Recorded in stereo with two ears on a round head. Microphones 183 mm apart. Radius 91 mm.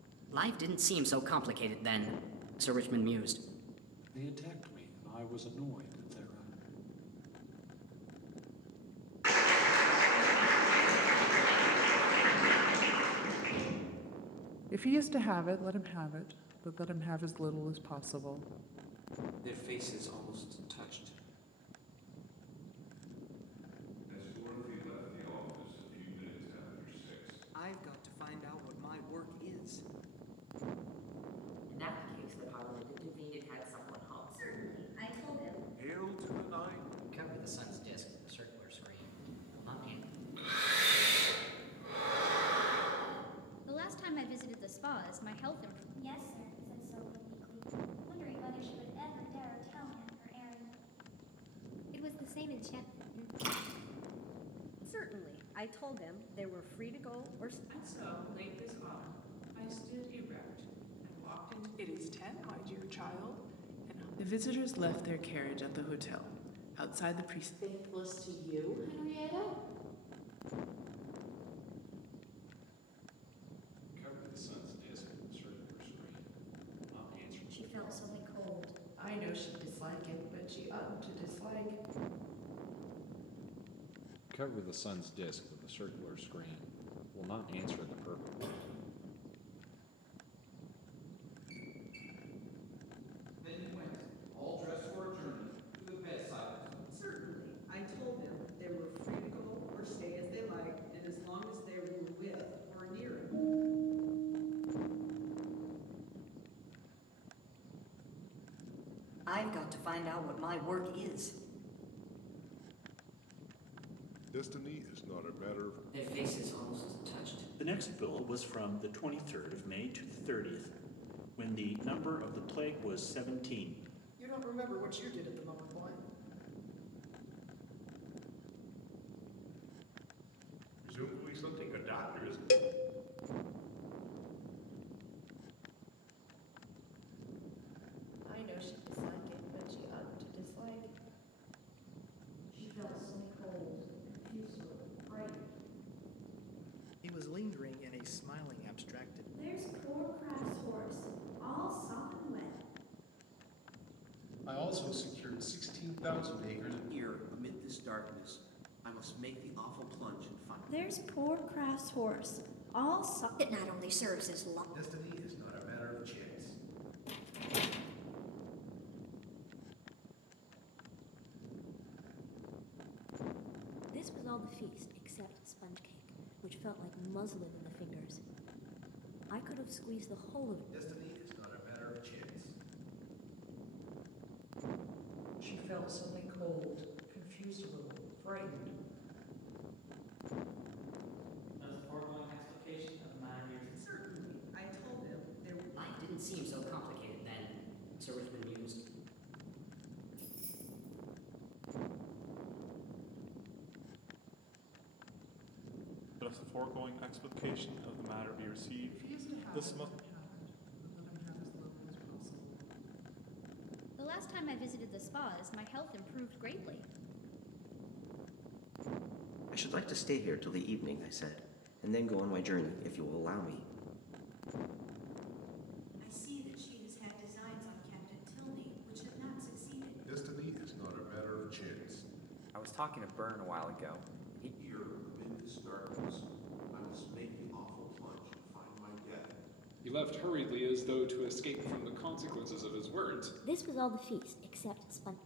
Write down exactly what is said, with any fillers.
Life didn't seem so complicated then, Sir Richmond mused. They attacked me, and I was annoyed at their... If he is to have it, let him have it, but let him have as little as possible. Their faces almost touched. As Dorothy left the office a few minutes after six. I've got to find out what my work is. In that case, the Parliament intervened and had someone home. Certainly, I told him. Hail to the night. Cover the sun's disk with a circular screen. Not him. The last time I visited the spas, my health improved. Yes, sir, said Sophie meekly, wondering whether she would ever dare tell him her errand. It was the same in Sheffield. Certainly, I told them they were free to go or... And so, late this autumn, I stood erect and walked into... It is ten, my dear child. And the visitors left their carriage at the hotel, outside the precinct. Faithless to you, Henrietta? Cover the sun's disk with a circular screen. Mom answered. She felt something cold. I know she'd dislike it, but she oughtn't to dislike. Cover the sun's disk with a circular screen. Will not answer the purpose. Then he went, all dressed for a journey, to the bedside. Certainly. I told them they were free to go or stay as they liked, and as long as they were with or near it. I've got to find out what my work is. Destiny is not a matter of... Their faces almost touched. The next bill was from the twenty-third of May to the thirtieth, when the number of the plague was seventeen. You don't remember what you did at the moment, boy. Presumably something a doctor isn't. I know she'd dislike it, but she oughtn't to dislike it. She felt so cold. He was lingering in a smiling, abstracted. There's poor Craft's horse, all soft and wet. I also secured sixteen thousand acres. Here, amid this darkness, I must make the awful plunge and find. There's poor Craft's horse, all soft. It not only serves as law. Destiny is not a matter of chance. This was all the feast, except sponge cake, which felt like muslin in the fingers. I could have squeezed the whole of it. Destiny is not a matter of chance. She felt something cold, confused a little, frightened. Does the foregoing explication of the matter here? Certainly. I told them their life didn't seem so complicated then, Sir Richmond mused. Does the foregoing explication of the matter be received? This must. The last time I visited the spas, my health improved greatly. I should like to stay here till the evening, I said, and then go on my journey, if you will allow me. I see that she has had designs on Captain Tilney, which have not succeeded. Destiny is not a matter of chance. I was talking to Byrne a while ago. He- here, amid this darkness, I must make the awful plunge and find my death. He left hurriedly as though to escape from the consequences of his words. This was all the feast, except spun.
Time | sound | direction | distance
0.3 | a man speaking | 60° right (ahead or behind) | 0.8 m
4.1 | a man speaking | 5° left (ahead or behind) | 2 m
9.2 | a clap | 10° right (ahead or behind) | 9.5 m
14.7 | a woman speaking | 10° right (ahead or behind) | 0.5 m
19.4 | a man speaking | 20° right (ahead or behind) | 2 m
24.1 | a man speaking | 40° right (ahead or behind) | 7.5 m
27.5 | a man speaking | 55° left (ahead or behind) | 1.1 m
31.7 | a woman speaking | centre (ahead or behind) | 8 m
34.3 | a woman speaking | centre (ahead or behind) | 8.5 m
35.8 | a man speaking | 55° right (ahead or behind) | 1.7 m
37.1 | a man speaking | 70° right (ahead or behind) | 4 m
39.0 | breathing | 45° right (ahead or behind) | 6.5 m
43.7 | a woman speaking | 45° left (ahead or behind) | 1.0 m
45.9 | a woman speaking | 5° right (ahead or behind) | 8 m
51.9 | a woman speaking | 40° left (ahead or behind) | 1.1 m
53.4 | a dropped coin | 65° right (ahead or behind) | 5 m
54.9 | a woman speaking | 10° left (ahead or behind) | 0.6 m
57.7 | a woman speaking | 45° right (ahead or behind) | 7.5 m
61.8 | a woman speaking | centre (ahead or behind) | 2 m
64.2 | a woman speaking | 55° left (ahead or behind) | 1.0 m
67.6 | a woman speaking | 5° left (ahead or behind) | 3 m
74.0 | a man speaking | 40° right (ahead or behind) | 8.5 m
77.5 | a woman speaking | 70° right (ahead or behind) | 4.5 m
79.0 | a woman speaking | 30° right (ahead or behind) | 6.5 m
84.3 | a man speaking | 25° left (ahead or behind) | 0.5 m
88.4 | a drawer | 15° right (ahead or behind) | 8.5 m
93.4 | a man speaking | 15° right (ahead or behind) | 8 m
96.9 | a woman speaking | 20° right (ahead or behind) | 9.5 m
103.3 | a guitar | 10° right (ahead or behind) | 8.5 m
109.3 | a man speaking | 5° right (ahead or behind) | 2 m
114.3 | a man speaking | 35° left (ahead or behind) | 0.6 m
115.9 | a man speaking | 25° right (ahead or behind) | 8.5 m
117.6 | a man speaking | 30° left (ahead or behind) | 1.4 m
124.2 | a woman speaking | 40° right (ahead or behind) | 3 m
130.8 | a man speaking | 75° right (ahead or behind) | 4 m
132.5 | a cowbell | 45° left (ahead or behind) | 0.6 m
138.2 | a woman speaking | 30° right (ahead or behind) | 3.5 m
142.5 | a woman speaking | centre (ahead or behind) | 7.5 m
147.0 | a man speaking | 50° left (ahead or behind) | 0.7 m
149.3 | a woman speaking | 10° right (ahead or behind) | 9.5 m
154.5 | a man speaking | 5° left (ahead or behind) | 4.5 m
156.9 | a man speaking | 55° right (ahead or behind) | 1.8 m
160.7 | a woman speaking | 35° left (ahead or behind) | 1.1 m
163.4 | a woman speaking | 50° right (ahead or behind) | 1.6 m
164.7 | a man speaking | 70° right (ahead or behind) | 6 m
167.1 | a rattle | 30° left (ahead or behind) | 0.7 m
173.9 | a woman speaking | 40° left (ahead or behind) | 0.7 m
180.7 | a man speaking | 75° right (ahead or behind) | 5.5 m
185.4 | a woman speaking | 35° right (ahead or behind) | 5 m
191.6 | a man speaking | 15° right (ahead or behind) | 6.5 m
193.8 | a woman speaking | 55° right (ahead or behind) | 5.5 m
195.7 | a man speaking | 40° right (ahead or behind) | 3.5 m
200.2 | keys jangling | 35° right (ahead or behind) | 8.5 m
206.2 | a man speaking | 25° right (ahead or behind) | 1.1 m
208.9 | a woman speaking | 75° right (ahead or behind) | 5 m
214.0 | a woman speaking | 40° left (ahead or behind) | 0.9 m
219.5 | a man speaking | 50° left (ahead or behind) | 0.8 m
226.0 | a woman speaking | 55° right (ahead or behind) | 6.5 m
230.1 | a man speaking | 30° right (ahead or behind) | 3.5 m
232.5 | a man speaking | 10° right (ahead or behind) | 1.1 m
234.6 | a man speaking | 10° right (ahead or behind) | 9 m
239.8 | a man speaking | 30° right (ahead or behind) | 1.8 m
243.4 | a woman speaking | 25° left (ahead or behind) | 0.5 m